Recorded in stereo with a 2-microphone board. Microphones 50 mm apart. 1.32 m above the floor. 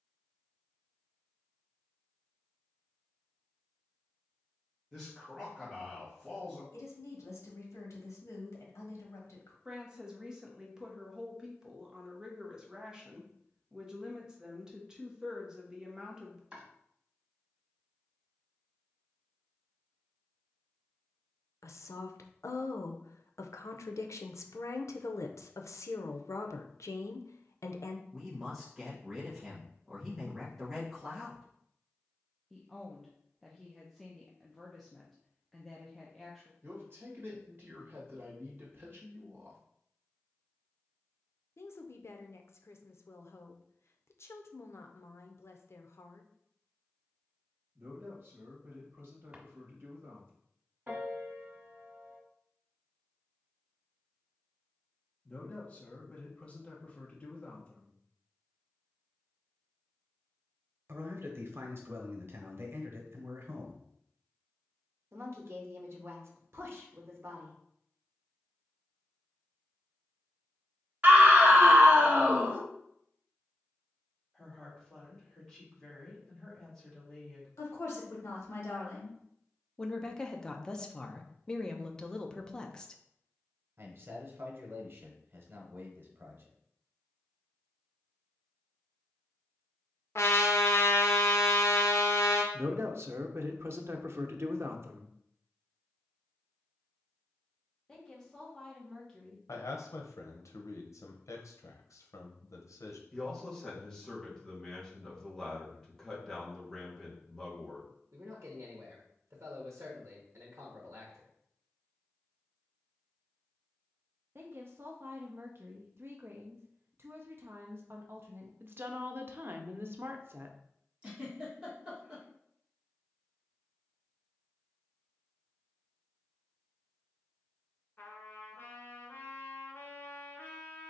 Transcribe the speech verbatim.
This crocodile falls a It is needless to refer to the smooth and uninterrupted. France has recently put her whole people on a rigorous ration, which limits them to two-thirds of the amount of A soft "Oh!" of contradiction sprang to the lips of Cyril, Robert, Jane, and An. We must get rid of him, or he may wreck the Red Cloud. He owned that he had seen the advertisement and that it had actually. You have taken it into your head that I need to pension you off. Things will be better next Christmas, we'll hope. The children will not mind, bless their heart. No doubt, sir, but at present I prefer to do without them. No doubt, sir, but at present I prefer to do without them. Arrived at the finest dwelling in the town, they entered it and were at home. The monkey gave the image of wax a push with his body. Ow! Her heart fluttered, her cheek varied, and her answer delayed. Of course it would not, my darling. When Rebecca had got thus far, Miriam looked a little perplexed. I am satisfied your ladyship has not weighed this project. No doubt, sir, but at present I prefer to do without them. Then give sulfide of mercury. I asked my friend to read some extracts from the decision. He also sent his servant to the mansion of the latter to cut down the rampant mugwort. We were not getting anywhere. The fellow was certainly an incomparable actor. Then give sulfide of mercury, three grains, two or three times on alternate. It's done all the time in the smart set.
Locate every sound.
4.9 s a man speaking: 10° left (ahead or behind), 1.5 m
6.7 s a woman speaking: 75° left (ahead or behind), 1.5 m
9.7 s a woman speaking: 15° right (ahead or behind), 1.0 m
16.5 s chopping: 20° right (ahead or behind), 1.9 m
21.6 s a woman speaking: 80° left, 0.6 m
28.1 s a man speaking: centre (ahead or behind), 1.1 m
32.5 s a woman speaking: 5° left (ahead or behind), 0.6 m
36.6 s a man speaking: 40° right (ahead or behind), 1.7 m
41.6 s a woman speaking: 60° left (ahead or behind), 0.6 m
47.8 s a man speaking: 45° right (ahead or behind), 1.7 m
49.3 s a drawer: 35° right (ahead or behind), 1.1 m
50.9 s a piano: 35° right (ahead or behind), 1.6 m
55.2 s a man speaking: 25° left (ahead or behind), 1.0 m
60.9 s a man speaking: 50° right (ahead or behind), 0.9 m
65.1 s a woman speaking: 50° right (ahead or behind), 1.1 m
71.0 s a scream: 35° right (ahead or behind), 1.3 m
74.3 s a woman speaking: 15° left (ahead or behind), 2.5 m
77.6 s a woman speaking: 65° left (ahead or behind), 2.5 m
79.8 s a woman speaking: 15° left (ahead or behind), 0.7 m
83.8 s a man speaking: 50° right (ahead or behind), 0.9 m
90.2 s a trumpet: 60° left (ahead or behind), 0.7 m
92.5 s a man speaking: 55° right (ahead or behind), 0.7 m
97.9 s a woman speaking: 10° left (ahead or behind), 1.5 m
99.5 s a man speaking: 85° left, 0.8 m
103.1 s a man speaking: 10° left (ahead or behind), 1.6 m
108.1 s a man speaking: 60° right (ahead or behind), 1.0 m
114.3 s a woman speaking: 50° right (ahead or behind), 0.6 m
118.6 s a woman speaking: 50° right (ahead or behind), 0.6 m
121.0 s a giggle: 20° right (ahead or behind), 1.9 m
128.0 s a trumpet: 45° left (ahead or behind), 1.3 m